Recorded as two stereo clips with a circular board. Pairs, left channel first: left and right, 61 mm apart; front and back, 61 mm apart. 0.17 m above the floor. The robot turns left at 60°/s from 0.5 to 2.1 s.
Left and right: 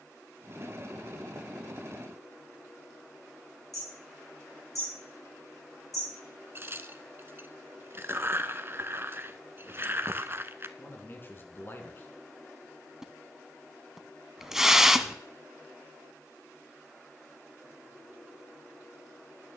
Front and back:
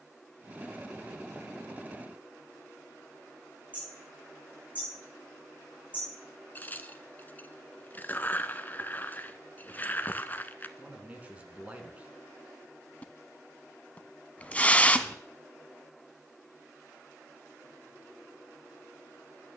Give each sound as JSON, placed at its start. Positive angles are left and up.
{"t": 3.7, "sound": "hammering", "azimuth_deg": 115, "distance_m": 6.0}
{"t": 6.5, "sound": "a crack", "azimuth_deg": -50, "distance_m": 0.8}
{"t": 10.8, "sound": "a man speaking", "azimuth_deg": 120, "distance_m": 2.5}
{"t": 13.0, "sound": "a splash", "azimuth_deg": -20, "distance_m": 0.8}